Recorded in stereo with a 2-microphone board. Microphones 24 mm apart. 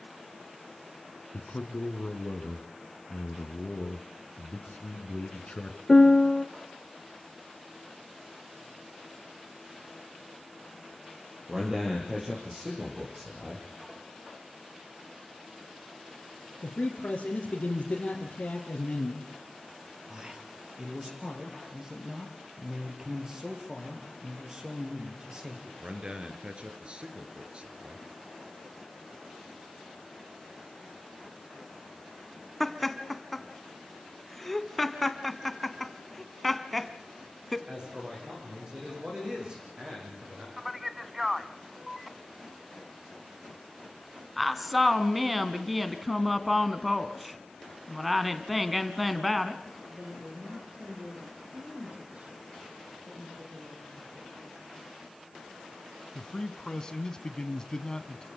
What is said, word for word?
He clicked over a letter, and with a roar, the big Swede wrote a check. Run down and catch up the signal book, said I. The Free Press in its beginnings did not attack as an enemy. Why, it was hard, was it not? And they had come so far, and were so near to safety. Run down and catch up the signal book, said I. As for my countenance, it is what it is, and somebody get this guy. I saw men begin to come up on the porch, but I didn't think anything about it. The Free Press in its beginnings did not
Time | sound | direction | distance
1.3 | a man speaking | 50° left (ahead or behind) | 2.5 m
5.9 | a piano | 35° left (ahead or behind) | 0.9 m
11.5 | a man speaking | 20° right (ahead or behind) | 4.5 m
16.6 | a man speaking | 60° left (ahead or behind) | 3 m
20.1 | a man speaking | 25° right (ahead or behind) | 4 m
25.8 | a man speaking | 45° right (ahead or behind) | 3 m
32.6 | laughter | 10° left (ahead or behind) | 1.3 m
37.7 | a man speaking | 35° right (ahead or behind) | 9.5 m
40.6 | a man speaking | 10° right (ahead or behind) | 1.2 m
44.4 | a woman speaking | centre (ahead or behind) | 1.7 m
49.9 | a woman speaking | 70° right (ahead or behind) | 7 m
56.1 | a man speaking | 25° left (ahead or behind) | 1.1 m